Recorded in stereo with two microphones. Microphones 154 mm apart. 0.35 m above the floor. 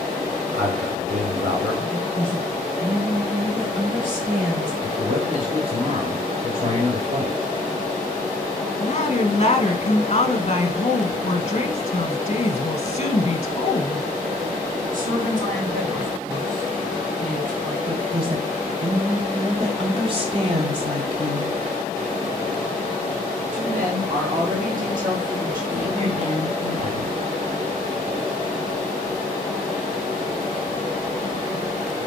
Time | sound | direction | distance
0.5 | a man speaking | 65° right (ahead or behind) | 3 m
1.9 | a woman speaking | 50° right (ahead or behind) | 4 m
4.8 | a man speaking | 40° right (ahead or behind) | 1.9 m
8.8 | a woman speaking | 45° left (ahead or behind) | 1.1 m
14.9 | a woman speaking | 65° right (ahead or behind) | 3.5 m
17.9 | a woman speaking | 35° right (ahead or behind) | 1.9 m
23.5 | a woman speaking | 65° right (ahead or behind) | 3 m
25.7 | a woman speaking | 50° right (ahead or behind) | 2 m